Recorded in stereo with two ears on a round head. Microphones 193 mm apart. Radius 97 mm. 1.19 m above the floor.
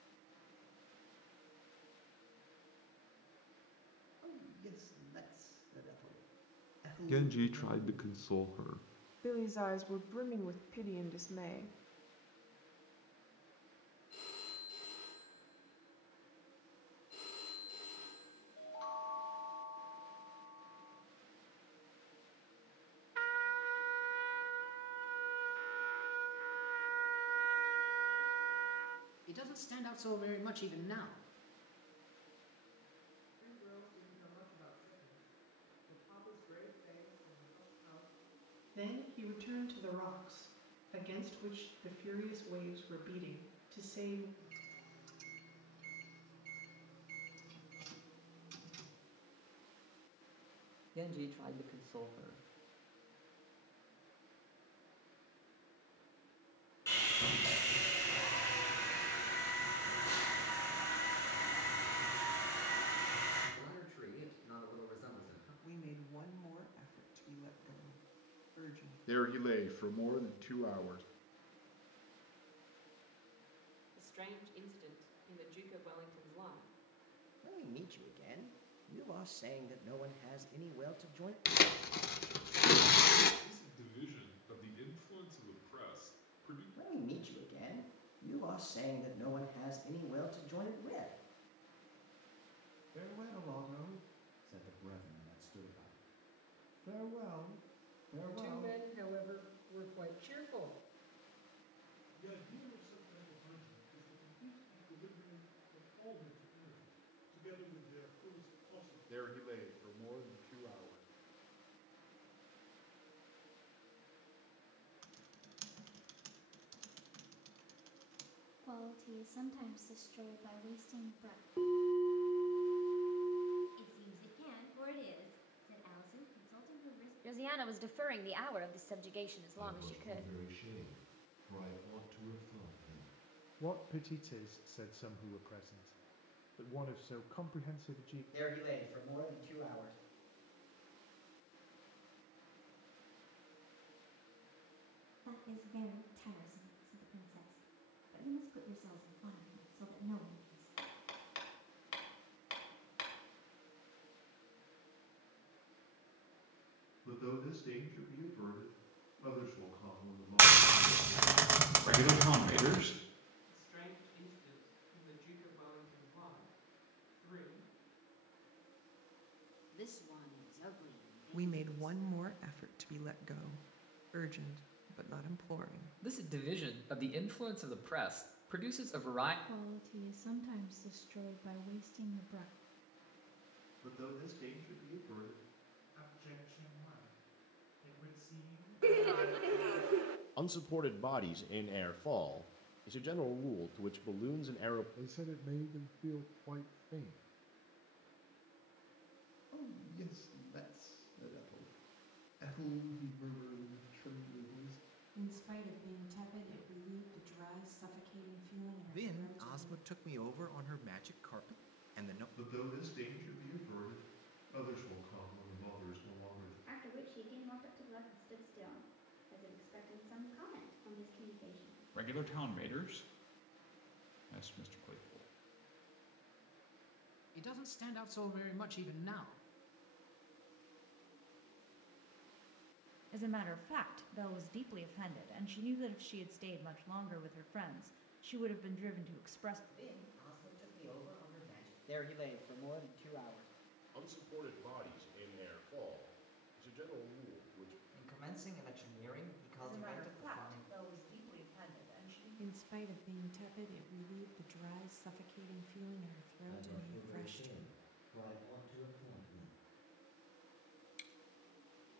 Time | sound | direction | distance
4.2 | a man speaking | 85° right | 3 m
7.1 | a man speaking | 70° left (ahead or behind) | 0.6 m
9.2 | a woman speaking | 10° left (ahead or behind) | 1.0 m
14.1 | a phone ringing | 35° left (ahead or behind) | 5 m
18.6 | a chime | 50° left (ahead or behind) | 0.8 m
23.1 | a trumpet | 60° right (ahead or behind) | 0.6 m
29.3 | a man speaking | 65° left (ahead or behind) | 1.5 m
33.4 | a woman speaking | 85° left | 3 m
38.8 | a woman speaking | 50° right (ahead or behind) | 6.5 m
44.4 | a microwave | 85° right | 1.6 m
51.0 | a man speaking | 25° right (ahead or behind) | 1.4 m
56.9 | sawing | 15° left (ahead or behind) | 6.5 m
63.6 | a man speaking | 65° left (ahead or behind) | 3.5 m
65.6 | a woman speaking | 35° left (ahead or behind) | 2 m
69.1 | a man speaking | 60° left (ahead or behind) | 1.0 m
74.0 | a woman speaking | 30° right (ahead or behind) | 2.5 m
77.4 | a man speaking | 45° right (ahead or behind) | 0.8 m
81.5 | tearing paper | 45° left (ahead or behind) | 0.7 m
83.4 | a man speaking | 60° left (ahead or behind) | 2.5 m
86.8 | a man speaking | 70° left (ahead or behind) | 1.8 m
92.9 | a man speaking | 25° right (ahead or behind) | 1.6 m
98.2 | a woman speaking | 55° right (ahead or behind) | 3.5 m
102.2 | a man speaking | 65° left (ahead or behind) | 8.5 m
109.1 | a man speaking | 5° right (ahead or behind) | 2.5 m
115.0 | typing on a keyboard | 65° right (ahead or behind) | 0.9 m
118.6 | a woman speaking | 20° right (ahead or behind) | 2 m
121.6 | a bell | 5° right (ahead or behind) | 1.8 m
123.8 | a woman speaking | 75° left (ahead or behind) | 2.0 m
127.2 | a woman speaking | 10° right (ahead or behind) | 0.9 m
129.6 | a man speaking | 65° right (ahead or behind) | 5.5 m
133.6 | a man speaking | 25° left (ahead or behind) | 0.6 m
138.3 | a man speaking | 75° left (ahead or behind) | 5.5 m
145.2 | a woman speaking | 65° right (ahead or behind) | 1.9 m
150.8 | hammering | 70° left (ahead or behind) | 2.5 m
157.1 | a man speaking | 85° left | 8 m
160.4 | frying | 10° right (ahead or behind) | 0.5 m
161.8 | a man speaking | 25° right (ahead or behind) | 2.5 m
163.5 | a woman speaking | 85° left | 6 m
169.7 | a woman speaking | 50° left (ahead or behind) | 1.5 m
171.3 | a woman speaking | 50° right (ahead or behind) | 0.7 m
176.0 | a man speaking | 5° right (ahead or behind) | 1.2 m
179.4 | a woman speaking | 50° right (ahead or behind) | 0.6 m
183.8 | a man speaking | 15° right (ahead or behind) | 7.5 m
185.9 | a man speaking | 85° left | 8.5 m
188.8 | laughter | 65° right (ahead or behind) | 0.9 m
190.4 | a man speaking | 20° left (ahead or behind) | 0.5 m
195.0 | a man speaking | 15° right (ahead or behind) | 0.5 m
199.5 | a man speaking | 45° left (ahead or behind) | 1.6 m
205.2 | a woman speaking | 25° right (ahead or behind) | 8 m
208.9 | a man speaking | 70° right (ahead or behind) | 0.8 m
212.4 | a man speaking | 55° left (ahead or behind) | 6.5 m
216.7 | a woman speaking | 10° left (ahead or behind) | 4 m
221.9 | a man speaking | 30° left (ahead or behind) | 1.5 m
227.3 | a man speaking | 80° left | 1.0 m
233.1 | a woman speaking | 35° right (ahead or behind) | 0.8 m
239.7 | a man speaking | centre (ahead or behind) | 3 m
241.9 | a man speaking | 25° left (ahead or behind) | 1.0 m
243.9 | a man speaking | 20° right (ahead or behind) | 2.5 m
247.9 | a man speaking | 5° left (ahead or behind) | 4.5 m
249.6 | a woman speaking | 15° right (ahead or behind) | 3.5 m
252.4 | a woman speaking | 35° right (ahead or behind) | 1.1 m
256.5 | a man speaking | 75° left (ahead or behind) | 3.5 m
261.0 | chewing | 35° left (ahead or behind) | 0.6 m